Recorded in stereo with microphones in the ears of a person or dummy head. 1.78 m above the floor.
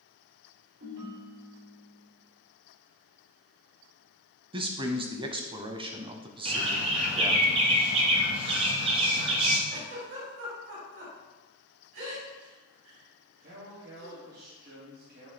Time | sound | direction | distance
0.8 | a ringtone | 65° right (ahead or behind) | 3.5 m
4.5 | a man speaking | 25° right (ahead or behind) | 0.7 m
6.5 | a bird | 30° right (ahead or behind) | 1.1 m
9.7 | a giggle | 65° right (ahead or behind) | 3 m
13.4 | a man speaking | 55° right (ahead or behind) | 2.5 m